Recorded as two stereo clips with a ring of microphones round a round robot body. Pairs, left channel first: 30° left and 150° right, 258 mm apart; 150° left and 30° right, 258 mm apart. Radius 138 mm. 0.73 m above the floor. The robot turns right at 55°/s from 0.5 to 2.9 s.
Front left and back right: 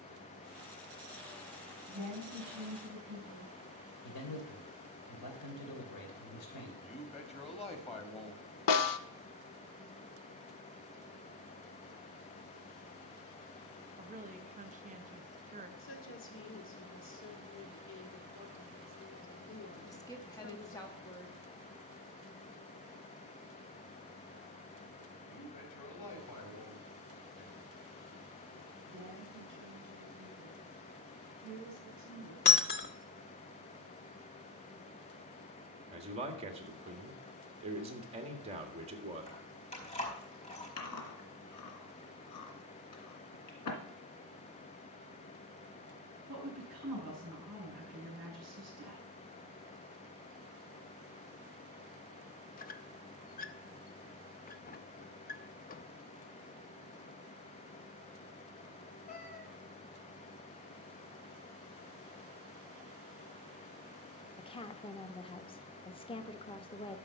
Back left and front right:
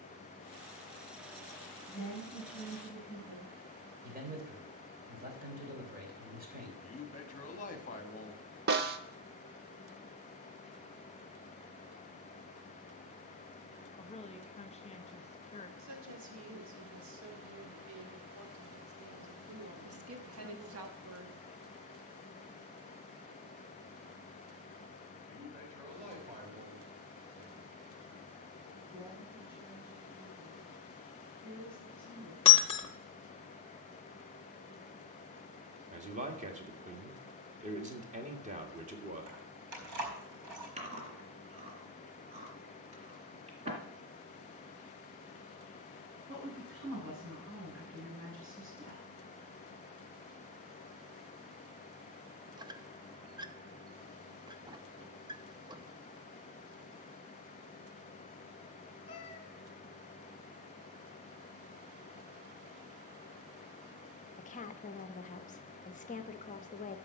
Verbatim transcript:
Then he turned to the people. Then with her, and let them to deliberate in the stream. You bet your life I won't. A really conscientious church. Such as he is in the civil and important the skip headed southward. You bet your life I won't. Then he turned to the people. Here's the king. As you like, answered the queen. There isn't any doubt which it was. What would become of us in Ireland after your Majesty's death? The cat ran out of the house and scampered across the way.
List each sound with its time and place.
1.9 s a woman speaking: 155° right, 5 m; by 3.5 s 100° right, 5 m
4.0 s a man speaking: 25° left, 3 m
6.8 s a man speaking: 95° left, 1.6 m
8.7 s a snare drum: 25° left, 0.7 m
14.0 s a woman speaking: 170° right, 1.0 m
15.8 s a woman speaking: 10° right, 1.8 m
19.8 s a woman speaking: 45° right, 1.2 m
25.2 s a man speaking: 35° left, 5 m
28.9 s a woman speaking: 110° right, 2.0 m
32.5 s breaking glass: 80° left, 0.8 m
35.9 s a man speaking: 90° right, 1.8 m
39.3 s keys jangling: 35° right, 4 m
40.8 s chewing: 40° left, 2.5 m
46.3 s a woman speaking: 90° right, 7 m
52.6 s a squeak: 30° left, 0.5 m
59.1 s a cat meowing: 95° left, 1.4 m
64.4 s a woman speaking: 95° left, 0.8 m